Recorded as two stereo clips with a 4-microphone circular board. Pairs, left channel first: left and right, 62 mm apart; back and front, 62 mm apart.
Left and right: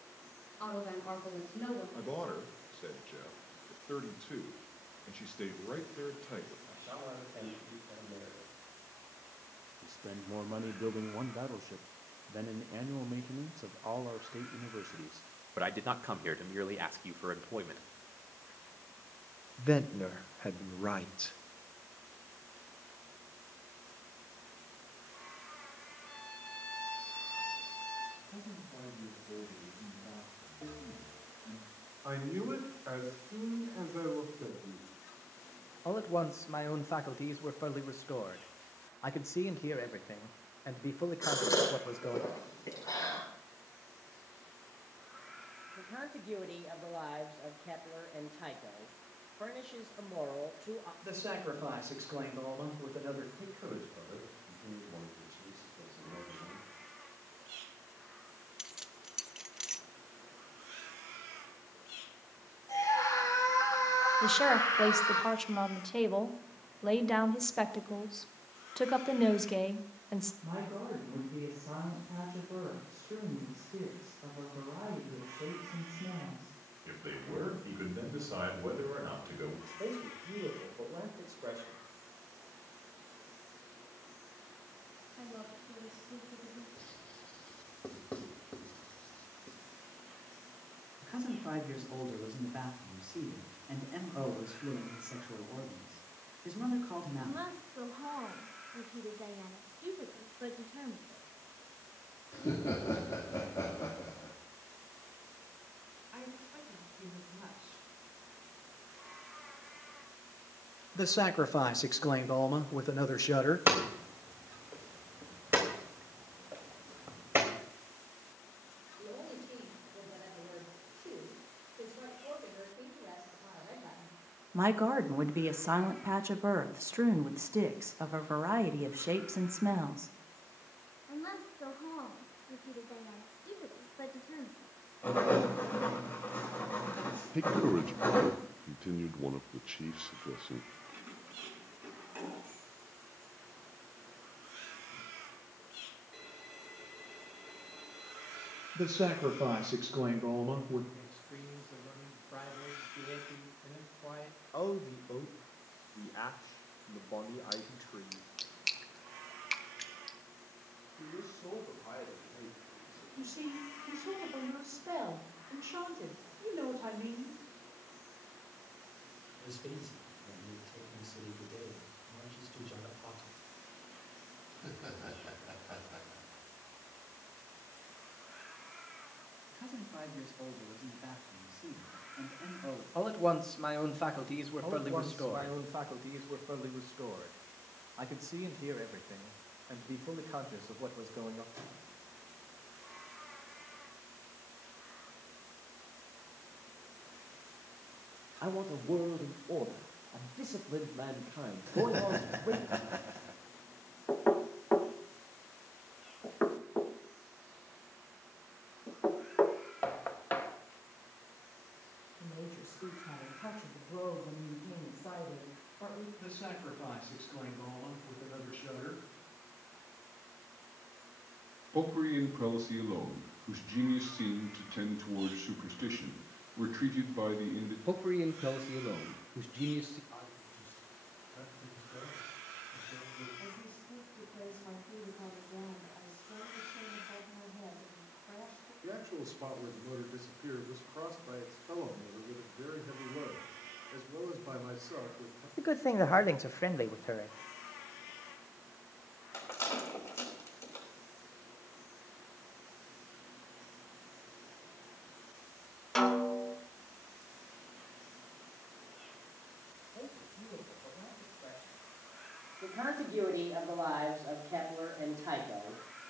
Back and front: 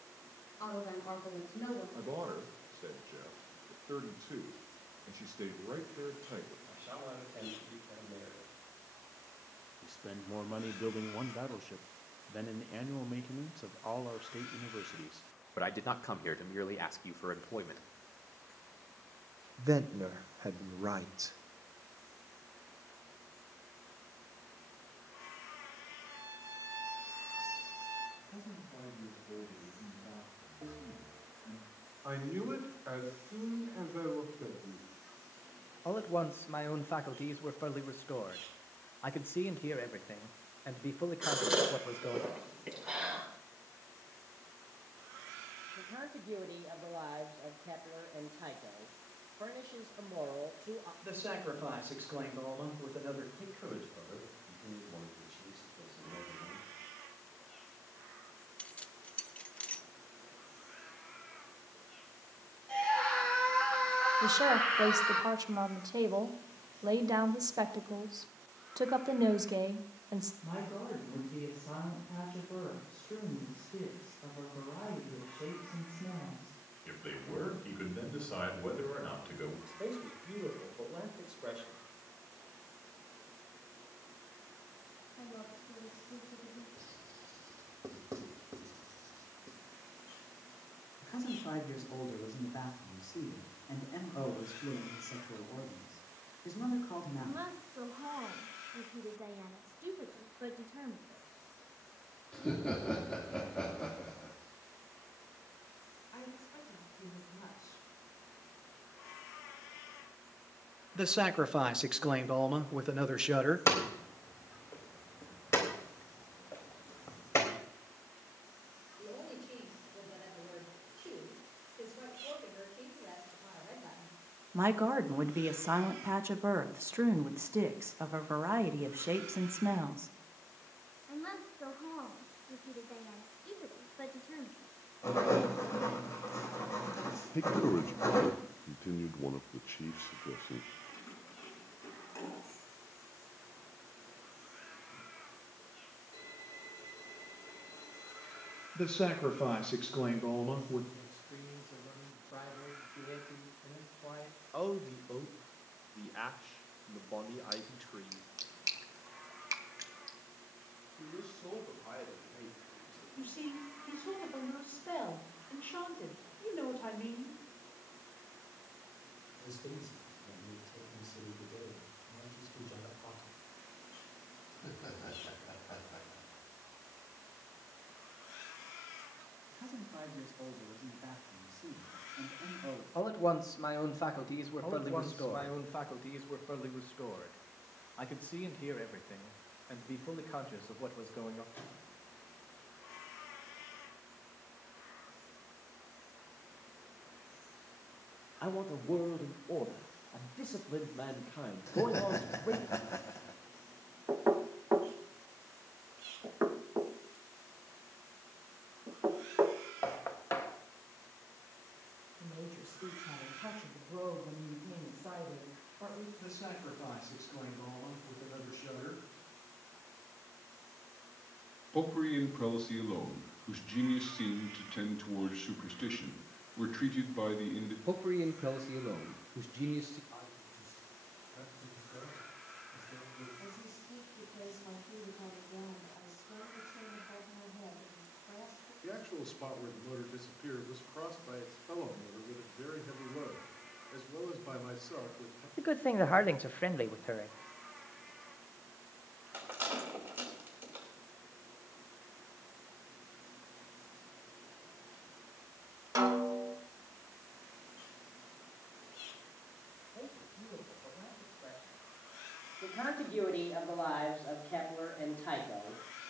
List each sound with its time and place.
0.6 s a woman speaking: 155° left, 6.5 m; by 1.8 s 145° left, 7.5 m
1.9 s a man speaking: 15° left, 1.5 m
6.7 s a man speaking: 45° right, 7.5 m
9.8 s a man speaking: 85° right, 0.6 m
15.6 s a man speaking: 145° right, 0.8 m
19.6 s a man speaking: 20° left, 0.7 m
26.1 s a violin: 25° left, 3 m
28.2 s a man speaking: 140° left, 9 m
30.6 s a bell: 30° left, 3 m
32.0 s a man speaking: 50° right, 4 m
35.9 s a man speaking: 125° left, 1.0 m
41.2 s a gasp: 80° left, 7.5 m
45.8 s a man speaking: 10° right, 1.2 m
51.0 s a man speaking: 55° right, 6 m
53.4 s a man speaking: 85° right, 7.5 m
58.6 s keys jangling: 155° right, 0.5 m
62.7 s a scream: 105° left, 7.5 m
64.2 s a woman speaking: 5° left, 1.1 m
70.4 s a woman speaking: 115° right, 6 m
76.8 s a man speaking: 110° right, 6.5 m
79.7 s a man speaking: 75° right, 6 m
85.2 s a woman speaking: 165° right, 2.5 m
86.8 s writing: 25° left, 3.5 m
91.0 s a man speaking: 165° right, 4 m
97.2 s a woman speaking: 40° right, 1.8 m
102.3 s laughter: 105° left, 3 m
106.1 s a woman speaking: 155° right, 7.5 m
111.0 s a man speaking: 80° left, 0.9 m
113.7 s hammering: 140° right, 3.5 m
119.0 s a woman speaking: 85° right, 5 m
124.5 s a woman speaking: 45° right, 1.3 m
131.1 s a woman speaking: 110° left, 2.5 m
135.0 s writing: 145° left, 7 m
137.3 s a man speaking: 160° right, 0.5 m
140.7 s keys jangling: 145° right, 9.5 m
146.1 s a violin: straight behind, 2.5 m
148.8 s a man speaking: 105° right, 1.3 m
150.9 s a man speaking: 155° left, 2 m
154.5 s a man speaking: 95° left, 1.3 m
157.5 s a splash: straight ahead, 1.3 m
161.0 s a man speaking: 100° left, 6.5 m
163.2 s a woman speaking: 120° right, 5.5 m
169.4 s a man speaking: straight behind, 6 m
174.5 s laughter: 165° right, 5.5 m
179.5 s a man speaking: 20° right, 3 m
182.9 s a man speaking: 170° left, 1.7 m
184.6 s a man speaking: 115° right, 1.6 m
191.5 s a microwave: 125° right, 3.5 m
198.4 s a man speaking: 115° right, 1.2 m
201.7 s laughter: 140° right, 1.2 m
204.1 s knocking: 30° left, 1.1 m
209.8 s knocking: 140° left, 1.4 m
212.2 s a woman speaking: 60° left, 5 m
216.2 s a man speaking: 155° left, 9.5 m
221.7 s a man speaking: 100° right, 2.5 m
227.8 s a man speaking: 35° right, 1.0 m
230.1 s a man speaking: 145° left, 8 m
233.4 s a woman speaking: 155° left, 9 m
238.8 s a man speaking: 95° right, 3.5 m
245.6 s a man speaking: 120° left, 0.8 m
249.3 s a rattle: 55° left, 3.5 m
255.9 s a snare drum: 10° left, 2.5 m
259.8 s a man speaking: 115° left, 7 m
262.6 s a man speaking: 115° right, 3.5 m